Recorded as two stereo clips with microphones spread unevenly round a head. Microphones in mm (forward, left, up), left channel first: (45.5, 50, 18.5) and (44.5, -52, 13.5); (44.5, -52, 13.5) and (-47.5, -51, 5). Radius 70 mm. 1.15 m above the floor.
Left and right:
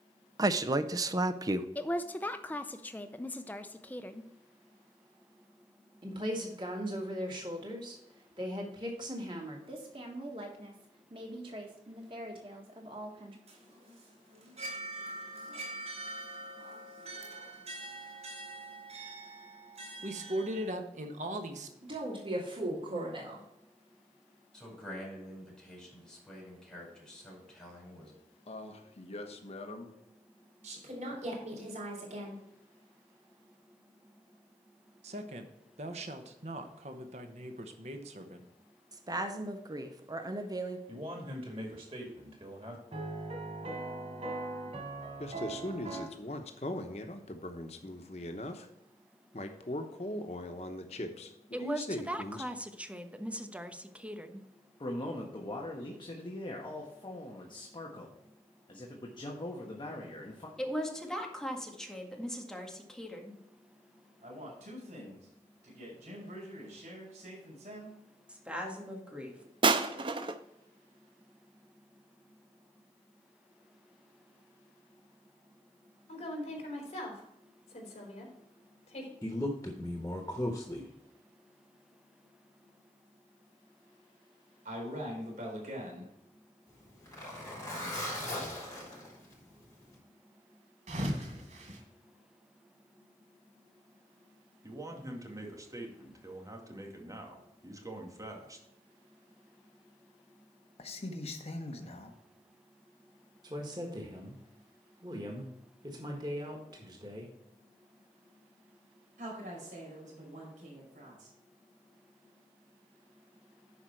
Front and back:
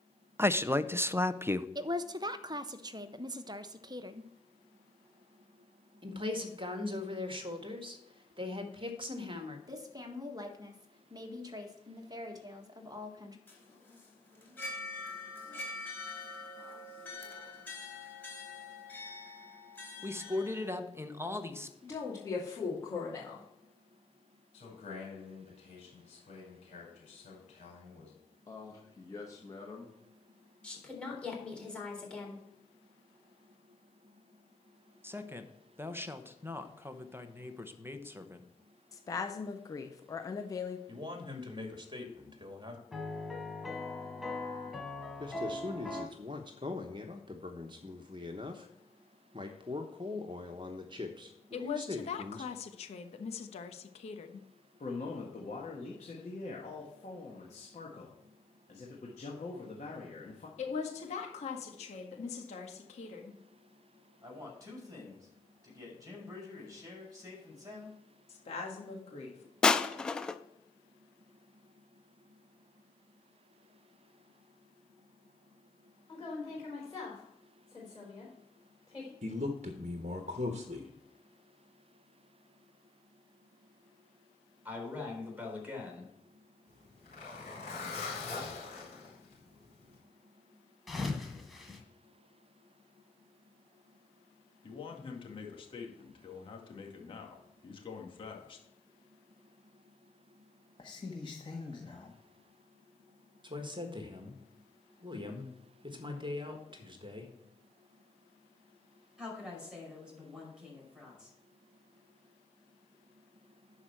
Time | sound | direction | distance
0.4 | a man speaking | 130° right | 0.5 m
1.8 | a woman speaking | 165° left | 0.5 m
6.0 | a woman speaking | 150° right | 1.6 m
9.7 | a woman speaking | 135° right | 1.7 m
13.5 | a chime | 70° right | 4 m
20.0 | a man speaking | 115° right | 1.1 m
21.8 | a woman speaking | 65° right | 3 m
24.5 | a man speaking | 10° left | 4.5 m
28.5 | a man speaking | 70° left | 1.4 m
30.6 | a woman speaking | 80° right | 4 m
35.0 | a woman speaking | 115° right | 1.0 m
38.9 | a woman speaking | 50° right | 0.8 m
40.9 | a man speaking | 140° right | 2 m
42.9 | a piano | 90° right | 1.4 m
45.2 | a man speaking | 130° left | 0.9 m
51.5 | a woman speaking | 10° right | 1.0 m
54.8 | a man speaking | 45° left | 1.3 m
60.6 | a woman speaking | 5° left | 1.9 m
64.2 | a man speaking | 125° right | 5.5 m
68.3 | a woman speaking | 10° right | 2.5 m
69.6 | crushing | 70° right | 0.5 m
76.1 | a woman speaking | 65° left | 3.5 m
79.2 | a man speaking | 165° left | 1.0 m
84.7 | a man speaking | 105° right | 3.5 m
86.7 | a zipper | 30° left | 4.5 m
90.9 | a thud | 90° right | 2 m
94.6 | a man speaking | 35° right | 2 m
100.8 | a man speaking | 60° left | 1.4 m
103.4 | a man speaking | 150° right | 1.6 m
109.2 | a woman speaking | 100° right | 5.5 m